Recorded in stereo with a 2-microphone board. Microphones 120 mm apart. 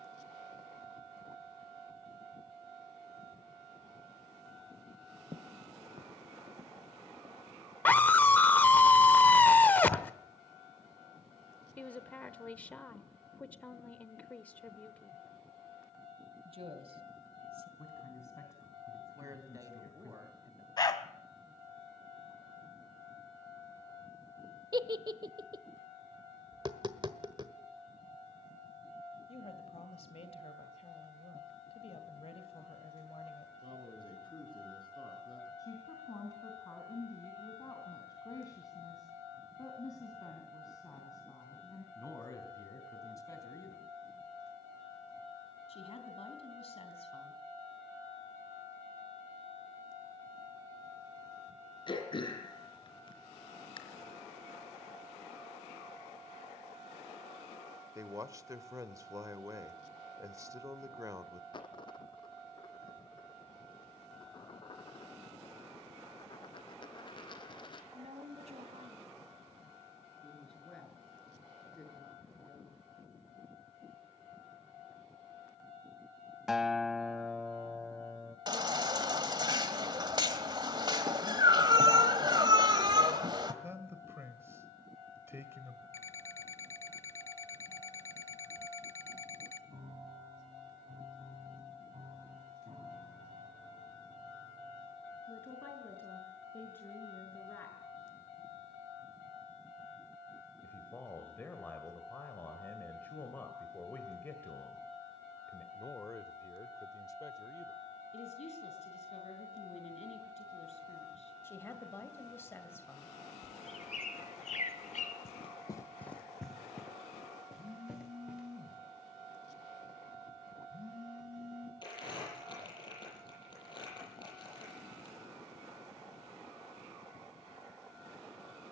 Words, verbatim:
She was apparently shy, which only increased her beauty. Joyce. What kind of spectacle? Where the day before, and the You heard the promise made to her by Caroline York to be up and ready for her every morning at... Probably was a truth in this thought, not... She performed her part indeed without much graciousness, but Missus Bennet was satisfied, and... Nor, it appeared, could the inspector either. She had the bite and was satisfied. They watched their friends fly away, and stood on the ground with... Knowing that your father... He was well, did not feel... And the prince, taking a... Little by little, they drew near the wreck. If he falls, they're liable to pile on him and chew him up before we can get to him. Nor, it appeared, could the inspector either. It is useless to discover who can win in any particular skirmish. She had the bite and was satisfied.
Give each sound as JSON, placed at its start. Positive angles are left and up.
{"t": 5.3, "sound": "footsteps", "side_deg": -60, "distance_m": 0.9}
{"t": 7.8, "sound": "a scream", "side_deg": 15, "distance_m": 0.9}
{"t": 11.8, "sound": "a woman speaking", "side_deg": 10, "distance_m": 1.0}
{"t": 16.4, "sound": "a woman speaking", "side_deg": -55, "distance_m": 2.5}
{"t": 17.8, "sound": "a man speaking", "side_deg": 25, "distance_m": 3.0}
{"t": 19.1, "sound": "a man speaking", "side_deg": -30, "distance_m": 2.5}
{"t": 20.8, "sound": "a dog barking", "side_deg": 35, "distance_m": 1.1}
{"t": 24.7, "sound": "a giggle", "side_deg": -35, "distance_m": 0.7}
{"t": 26.5, "sound": "tapping", "side_deg": -40, "distance_m": 1.2}
{"t": 29.3, "sound": "a woman speaking", "side_deg": 55, "distance_m": 2.5}
{"t": 33.6, "sound": "a man speaking", "side_deg": 40, "distance_m": 5.5}
{"t": 35.6, "sound": "a woman speaking", "side_deg": 30, "distance_m": 3.0}
{"t": 42.0, "sound": "a man speaking", "side_deg": 25, "distance_m": 3.5}
{"t": 45.7, "sound": "a woman speaking", "side_deg": 55, "distance_m": 3.5}
{"t": 51.9, "sound": "throat clearing", "side_deg": 40, "distance_m": 3.0}
{"t": 58.0, "sound": "a man speaking", "side_deg": -30, "distance_m": 1.1}
{"t": 61.5, "sound": "a dropped coin", "side_deg": 40, "distance_m": 1.3}
{"t": 67.9, "sound": "a woman speaking", "side_deg": -65, "distance_m": 3.0}
{"t": 70.2, "sound": "a woman speaking", "side_deg": 5, "distance_m": 5.0}
{"t": 76.5, "sound": "a guitar", "side_deg": -5, "distance_m": 0.6}
{"t": 78.5, "sound": "a baby crying", "side_deg": -40, "distance_m": 1.6}
{"t": 83.6, "sound": "a man speaking", "side_deg": -20, "distance_m": 1.8}
{"t": 85.9, "sound": "an alarm clock", "side_deg": 25, "distance_m": 0.8}
{"t": 89.7, "sound": "a piano", "side_deg": -65, "distance_m": 2.5}
{"t": 95.3, "sound": "a woman speaking", "side_deg": 15, "distance_m": 5.5}
{"t": 100.6, "sound": "a man speaking", "side_deg": 15, "distance_m": 1.8}
{"t": 105.7, "sound": "a man speaking", "side_deg": 25, "distance_m": 0.9}
{"t": 108.1, "sound": "a woman speaking", "side_deg": 65, "distance_m": 5.0}
{"t": 111.4, "sound": "a woman speaking", "side_deg": 20, "distance_m": 2.5}
{"t": 113.4, "sound": "a bird", "side_deg": 85, "distance_m": 1.2}
{"t": 115.2, "sound": "running footsteps", "side_deg": 60, "distance_m": 0.6}
{"t": 117.5, "sound": "a phone buzzing", "side_deg": -5, "distance_m": 6.0}
{"t": 121.8, "sound": "crumpling", "side_deg": 40, "distance_m": 9.5}